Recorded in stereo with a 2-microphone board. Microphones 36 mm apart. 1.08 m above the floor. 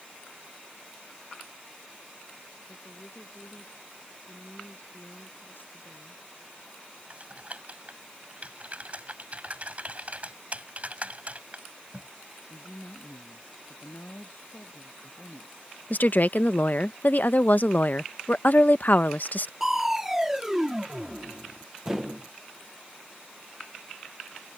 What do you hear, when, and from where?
2.7 s a woman speaking: 60° left (ahead or behind)
7.1 s typing on a keyboard: 45° right (ahead or behind)
12.5 s a woman speaking: 85° left
15.9 s a woman speaking: 50° left (ahead or behind)
19.6 s crushing: 10° right (ahead or behind)